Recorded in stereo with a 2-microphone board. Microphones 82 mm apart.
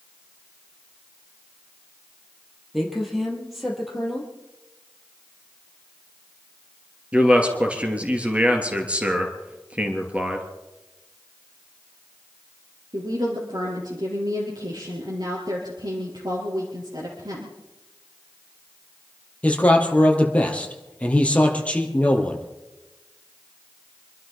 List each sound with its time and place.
2.7 s a woman speaking: centre (ahead or behind), 3 m
7.1 s a man speaking: 15° right (ahead or behind), 3 m
12.9 s a woman speaking: 60° right (ahead or behind), 3.5 m
19.4 s a man speaking: 15° left (ahead or behind), 3.5 m